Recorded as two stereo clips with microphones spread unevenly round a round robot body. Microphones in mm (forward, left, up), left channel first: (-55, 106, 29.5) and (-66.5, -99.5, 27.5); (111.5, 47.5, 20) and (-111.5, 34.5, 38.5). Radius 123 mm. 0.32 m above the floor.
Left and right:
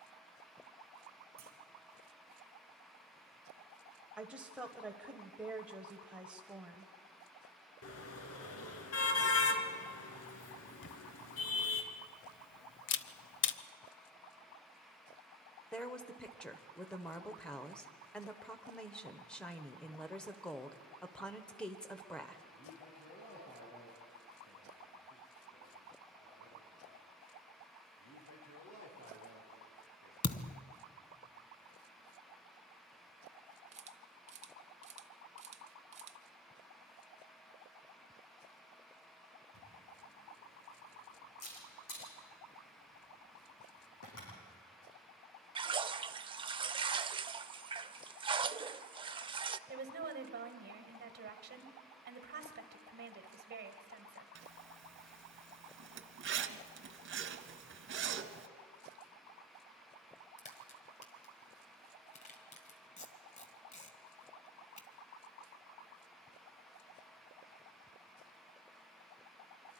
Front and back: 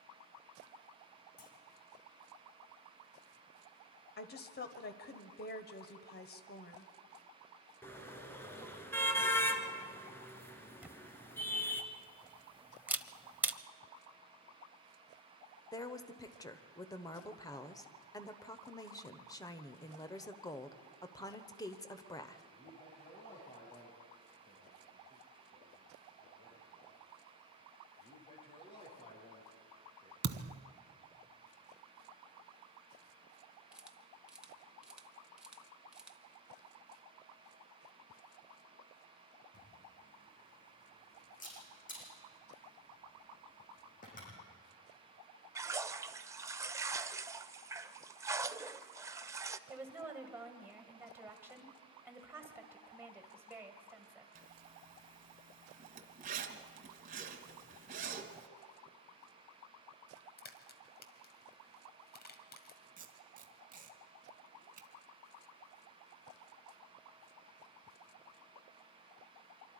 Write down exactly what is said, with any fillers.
I just felt that I couldn't bear Josie Pye's scorn. There was the picture with the marble palace and the proclamation shining in letters of gold upon its gates of brass. There was no other dwelling near in that direction, and the prospect it commanded was very extensive.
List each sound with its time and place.
1.4 s a clunk: 45° right, 2.5 m
4.2 s a woman speaking: 10° right, 1.2 m
7.8 s a car horn: 85° left, 2 m
10.8 s a camera shutter: 100° left, 0.7 m
15.7 s a woman speaking: 5° left, 1.0 m
22.5 s a man speaking: 65° left, 8 m
28.0 s a man speaking: 70° left, 6.5 m
30.2 s a thud: 140° left, 1.0 m
33.7 s a camera shutter: 85° right, 1.0 m
39.5 s a camera shutter: 60° left, 8 m
45.5 s a splash: 105° right, 0.5 m
49.7 s a woman speaking: 95° right, 1.7 m
54.4 s a zipper: 115° right, 1.3 m
60.4 s a crack: 35° left, 1.9 m
63.0 s tape being pulled: 135° left, 2 m